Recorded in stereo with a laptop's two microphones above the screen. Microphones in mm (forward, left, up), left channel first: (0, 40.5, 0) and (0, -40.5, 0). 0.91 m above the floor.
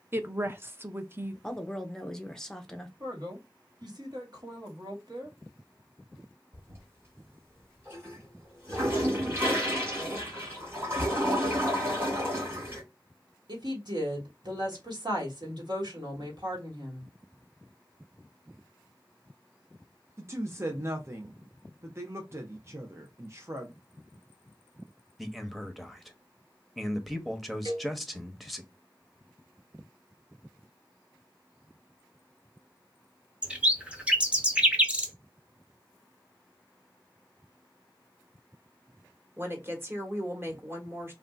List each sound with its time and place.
0.1 s a woman speaking: 25° right (ahead or behind), 0.6 m
1.4 s a woman speaking: 10° left (ahead or behind), 0.6 m
3.0 s a man speaking: 60° right (ahead or behind), 1.4 m
6.5 s a toilet flushing: 30° right (ahead or behind), 1.4 m
13.5 s a woman speaking: 60° right (ahead or behind), 1.4 m
20.2 s a woman speaking: 30° right (ahead or behind), 0.6 m
25.2 s a man speaking: centre (ahead or behind), 0.8 m
27.6 s a cowbell: 70° right (ahead or behind), 1.6 m
33.4 s a bird: 15° right (ahead or behind), 0.7 m
39.4 s a woman speaking: 30° right (ahead or behind), 1.1 m